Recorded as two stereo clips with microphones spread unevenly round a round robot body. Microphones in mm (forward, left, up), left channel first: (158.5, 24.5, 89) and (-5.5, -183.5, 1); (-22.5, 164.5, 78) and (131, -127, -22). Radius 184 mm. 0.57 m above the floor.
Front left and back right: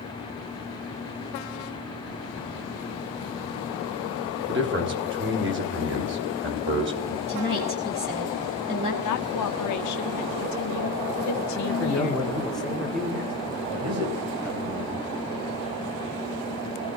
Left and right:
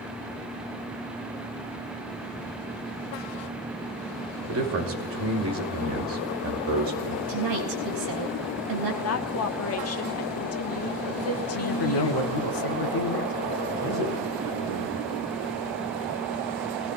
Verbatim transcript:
The difference between these opinions and those tonight, he said, and let that cooperation and continue for fifteen years. Every young lady would say your opinions. Is it?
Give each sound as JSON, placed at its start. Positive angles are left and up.
{"t": 4.5, "sound": "a man speaking", "azimuth_deg": -100, "distance_m": 2.5}
{"t": 7.3, "sound": "a woman speaking", "azimuth_deg": -65, "distance_m": 6.0}
{"t": 9.0, "sound": "a woman speaking", "azimuth_deg": 65, "distance_m": 1.1}
{"t": 11.6, "sound": "a man speaking", "azimuth_deg": 150, "distance_m": 1.3}
{"t": 13.7, "sound": "a man speaking", "azimuth_deg": -115, "distance_m": 9.5}